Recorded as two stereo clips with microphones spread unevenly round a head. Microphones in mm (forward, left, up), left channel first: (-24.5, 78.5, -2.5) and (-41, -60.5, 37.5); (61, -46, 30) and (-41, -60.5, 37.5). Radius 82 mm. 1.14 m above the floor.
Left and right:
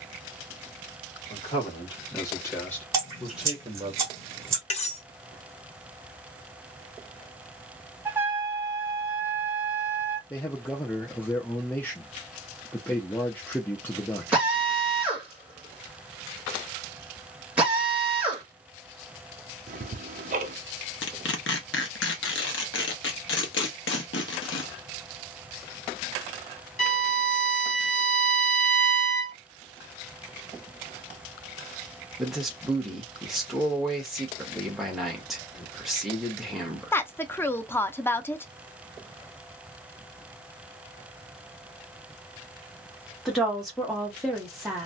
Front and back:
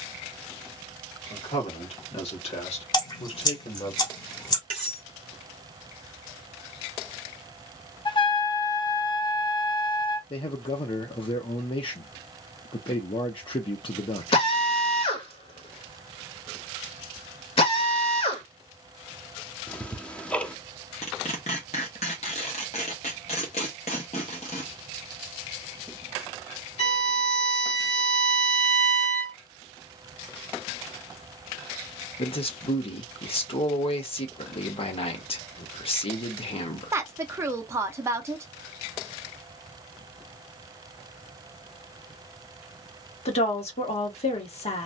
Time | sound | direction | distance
1.3 | a man speaking | 35° left | 1.9 m
2.9 | dripping | 35° right | 1.4 m
4.7 | cutlery clinking | 130° left | 1.0 m
8.1 | a trumpet | 10° right | 0.7 m
10.3 | a man speaking | 20° left | 0.7 m
14.3 | a drill | 15° right | 1.4 m
19.7 | ticking | 60° right | 0.9 m
21.0 | tearing paper | 60° left | 0.9 m
26.8 | a violin | 50° left | 2 m
32.2 | a man speaking | straight ahead | 1.1 m
36.9 | a woman speaking | 130° left | 0.6 m
43.2 | a woman speaking | 5° right | 1.4 m